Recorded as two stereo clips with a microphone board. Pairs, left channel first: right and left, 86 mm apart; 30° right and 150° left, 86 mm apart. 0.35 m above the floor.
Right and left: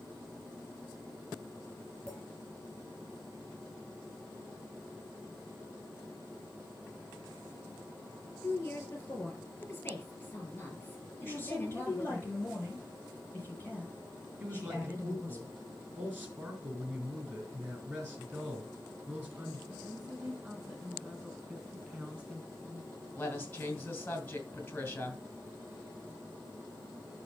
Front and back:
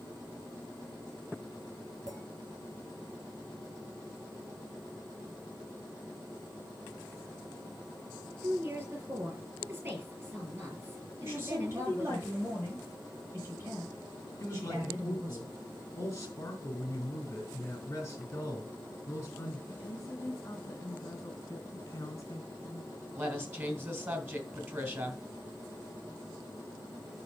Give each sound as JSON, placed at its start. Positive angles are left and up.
{"t": 2.1, "sound": "a clink", "azimuth_deg": -165, "distance_m": 5.0}
{"t": 8.4, "sound": "a woman speaking", "azimuth_deg": -155, "distance_m": 6.0}
{"t": 11.2, "sound": "a woman speaking", "azimuth_deg": -155, "distance_m": 6.5}
{"t": 14.4, "sound": "a man speaking", "azimuth_deg": 25, "distance_m": 4.0}
{"t": 19.7, "sound": "a woman speaking", "azimuth_deg": 20, "distance_m": 3.0}
{"t": 23.1, "sound": "a woman speaking", "azimuth_deg": -150, "distance_m": 2.5}